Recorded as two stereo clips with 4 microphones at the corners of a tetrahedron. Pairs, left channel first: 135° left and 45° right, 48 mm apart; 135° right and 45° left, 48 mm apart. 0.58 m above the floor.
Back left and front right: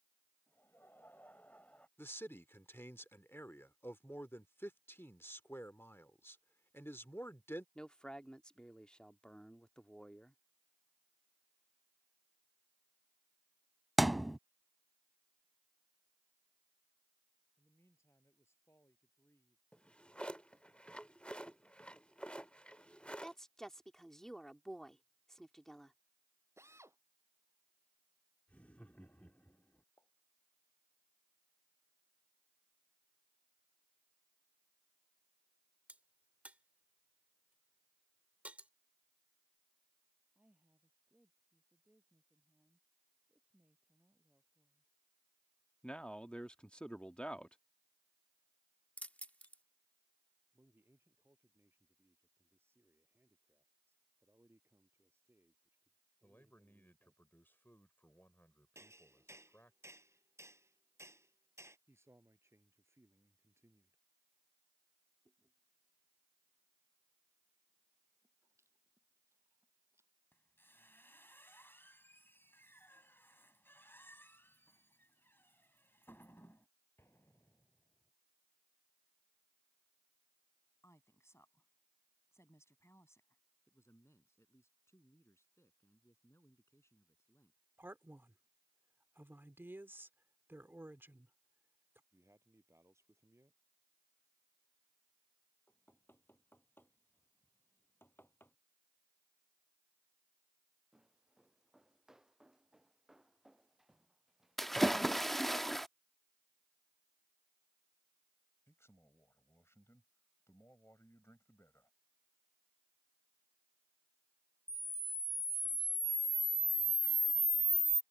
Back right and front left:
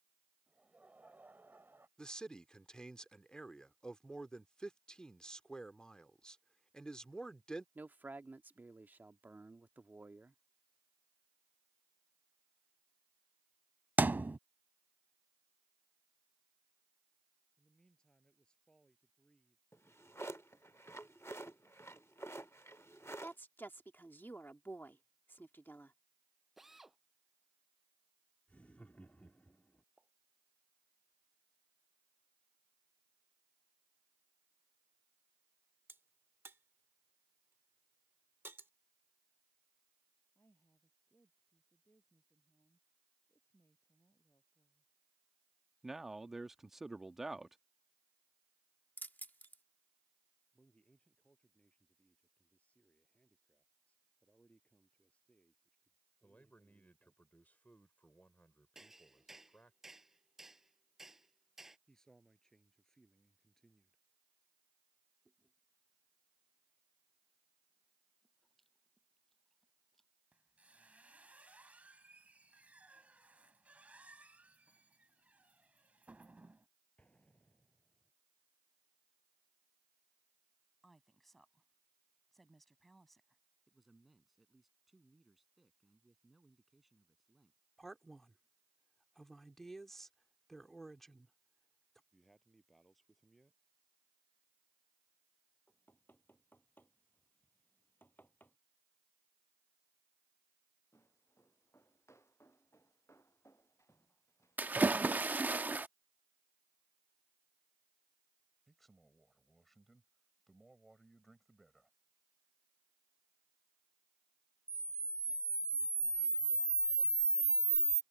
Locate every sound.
0.5 s laughter: 115° left; by 1.9 s 75° left
2.0 s a man speaking: 150° left
7.8 s a man speaking: 70° left
14.0 s a thud: 45° left
17.6 s a man speaking: 150° left
19.7 s a drawer: 160° right
23.2 s a woman speaking: 150° right
26.6 s a drill: 40° right
28.5 s laughter: straight behind
30.0 s a pop: 125° left
35.9 s a crack: 10° left
40.4 s a woman speaking: 105° right
45.8 s a man speaking: 115° left
49.0 s keys jangling: 175° right
50.5 s a man speaking: 75° right
56.2 s a man speaking: 170° left
58.8 s hammering: 40° right
61.9 s a man speaking: 60° right
65.2 s chewing: 55° right
70.3 s a squeak: 100° left
77.0 s an explosion: 165° left
80.8 s a woman speaking: 135° left
83.7 s a man speaking: 130° left
87.8 s a man speaking: 55° right
92.1 s a man speaking: 50° right
95.7 s knocking: 175° left
100.9 s footsteps: 120° right; by 105.6 s 130° right
104.6 s a splash: 55° left
108.7 s a man speaking: 135° left
114.7 s a camera shutter: 105° left